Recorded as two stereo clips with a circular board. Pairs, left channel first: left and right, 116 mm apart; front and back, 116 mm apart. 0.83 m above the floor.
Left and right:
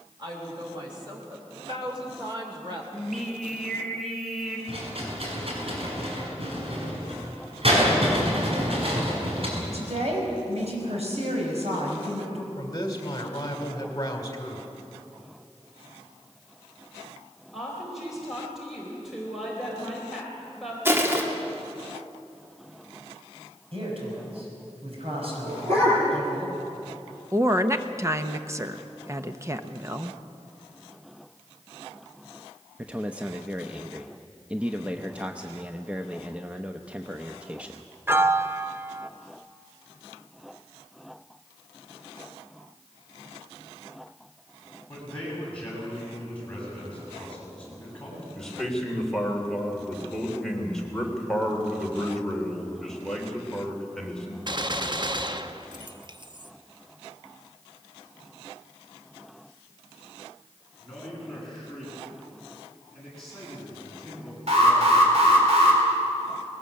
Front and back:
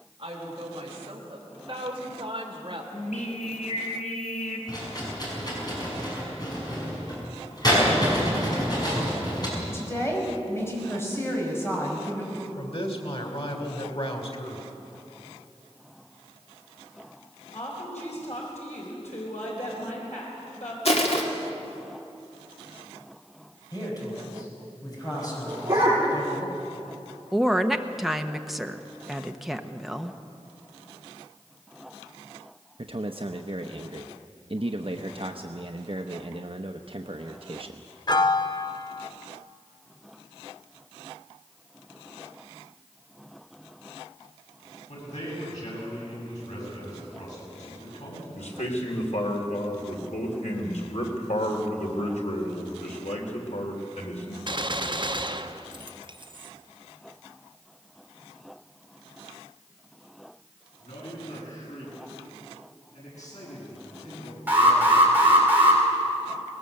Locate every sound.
0.2 s a woman speaking: 135° right, 3.5 m
2.9 s singing: straight ahead, 2.5 m
4.7 s a rattle: 55° right, 6 m
9.6 s a woman speaking: 70° right, 5 m
12.6 s a man speaking: 35° left, 3 m
17.5 s a woman speaking: 5° right, 4 m
20.9 s crushing: 25° right, 2.5 m
23.7 s a man speaking: 55° right, 6 m
25.5 s a dog barking: 110° right, 6 m
27.3 s a woman speaking: 95° right, 0.8 m
32.8 s a man speaking: 165° right, 0.7 m
38.1 s a piano: 30° right, 0.5 m
44.9 s a man speaking: 10° left, 7.5 m
48.4 s a man speaking: 5° left, 3 m
54.5 s a gunshot: 135° right, 0.7 m
60.8 s a man speaking: straight ahead, 9 m
64.5 s an alarm: 110° right, 4 m